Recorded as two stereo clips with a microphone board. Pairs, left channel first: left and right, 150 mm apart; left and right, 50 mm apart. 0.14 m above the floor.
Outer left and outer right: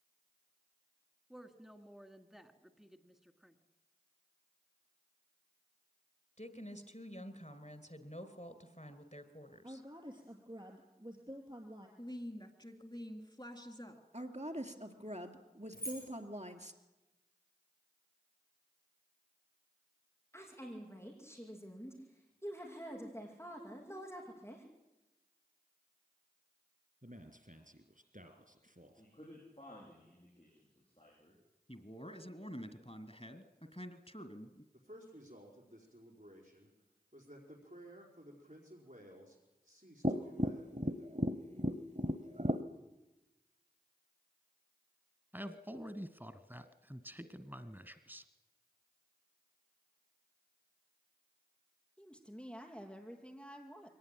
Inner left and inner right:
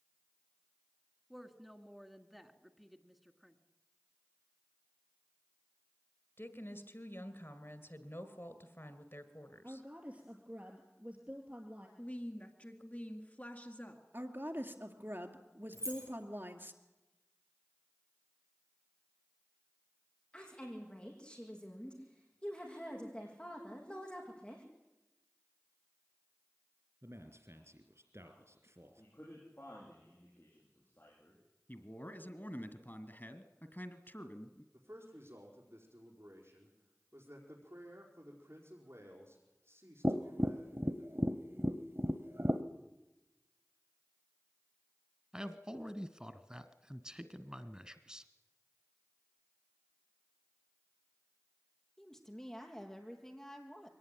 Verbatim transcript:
Worth no more than that, repeated Mister Crane. Dick and his two young comrades had no fault to find with their quarters. Our goddess of grub was built on lines. Gleam after gleam flashes up. Our goddess of grub was built on lines. At any rate, she resumed, you have heard of their father, Lord Uppercliff? The man's fancy was doubtless at fault. He couldn't find any indications of cipher. He wore as an ornament upon the head a kind of turban. The first result of this deliberation was that the prayer for the Prince of Wales ceased to I have already thought of that and taken my measures. Seems to me I have everything I want.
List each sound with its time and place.
1.3 s a woman speaking: 5° right (ahead or behind), 1.6 m
6.4 s a woman speaking: 50° left (ahead or behind), 2 m
9.6 s a woman speaking: 30° right (ahead or behind), 2.5 m
12.0 s a woman speaking: 30° left (ahead or behind), 2 m
14.1 s a woman speaking: 50° right (ahead or behind), 2 m
15.7 s keys jangling: 85° left, 9.5 m
20.3 s a woman speaking: 15° left (ahead or behind), 6.5 m
27.0 s a man speaking: 60° right (ahead or behind), 3 m
29.0 s a man speaking: 40° left (ahead or behind), 7 m
31.7 s a man speaking: 40° left (ahead or behind), 1.8 m
34.7 s a man speaking: 60° right (ahead or behind), 5 m
40.0 s tapping: 50° right (ahead or behind), 1.1 m
45.3 s a man speaking: 15° right (ahead or behind), 1.1 m
52.0 s a woman speaking: 5° left (ahead or behind), 3.5 m